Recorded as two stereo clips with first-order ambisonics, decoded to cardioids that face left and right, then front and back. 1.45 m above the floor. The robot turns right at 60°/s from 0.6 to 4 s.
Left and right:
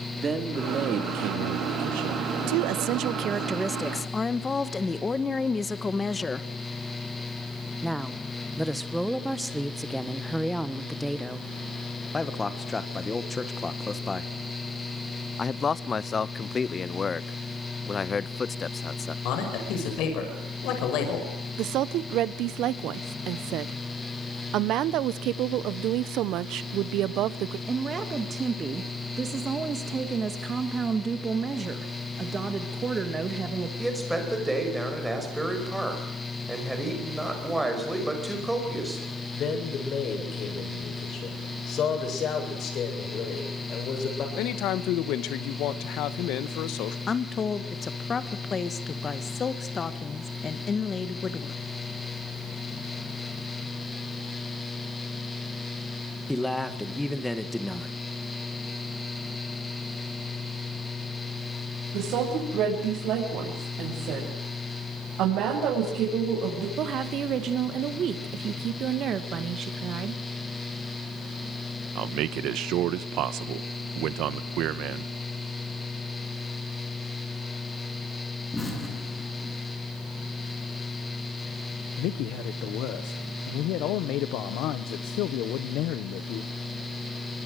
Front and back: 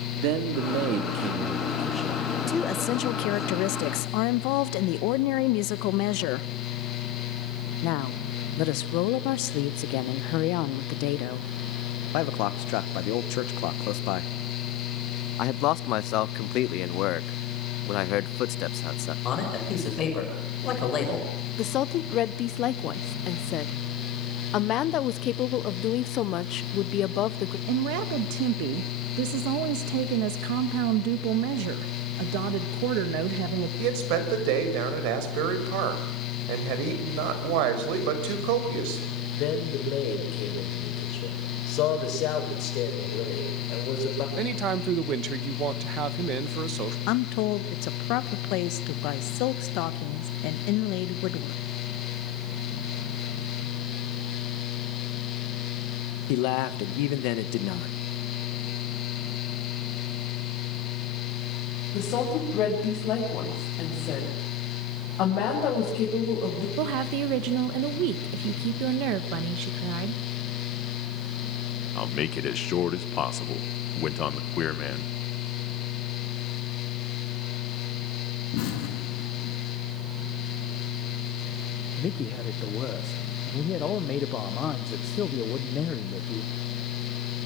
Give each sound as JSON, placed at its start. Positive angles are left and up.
{"t": 0.2, "sound": "a man speaking", "azimuth_deg": -160, "distance_m": 3.0}
{"t": 2.5, "sound": "a woman speaking", "azimuth_deg": -75, "distance_m": 1.0}
{"t": 7.8, "sound": "a woman speaking", "azimuth_deg": 0, "distance_m": 1.3}
{"t": 12.1, "sound": "a man speaking", "azimuth_deg": 15, "distance_m": 1.4}
{"t": 15.4, "sound": "a man speaking", "azimuth_deg": 25, "distance_m": 0.5}
{"t": 19.2, "sound": "a man speaking", "azimuth_deg": 55, "distance_m": 5.5}
{"t": 21.6, "sound": "a woman speaking", "azimuth_deg": -45, "distance_m": 1.0}
{"t": 27.7, "sound": "a woman speaking", "azimuth_deg": -165, "distance_m": 1.7}
{"t": 33.8, "sound": "a man speaking", "azimuth_deg": -175, "distance_m": 5.5}
{"t": 39.3, "sound": "a man speaking", "azimuth_deg": 35, "distance_m": 7.0}
{"t": 44.4, "sound": "a man speaking", "azimuth_deg": 125, "distance_m": 1.5}
{"t": 47.1, "sound": "a woman speaking", "azimuth_deg": 20, "distance_m": 1.2}
{"t": 56.3, "sound": "a man speaking", "azimuth_deg": 5, "distance_m": 1.2}
{"t": 61.9, "sound": "a woman speaking", "azimuth_deg": -45, "distance_m": 7.0}
{"t": 66.8, "sound": "a woman speaking", "azimuth_deg": -150, "distance_m": 1.7}
{"t": 72.0, "sound": "a man speaking", "azimuth_deg": -50, "distance_m": 0.8}
{"t": 78.5, "sound": "an explosion", "azimuth_deg": 10, "distance_m": 6.5}
{"t": 82.0, "sound": "a man speaking", "azimuth_deg": 60, "distance_m": 1.1}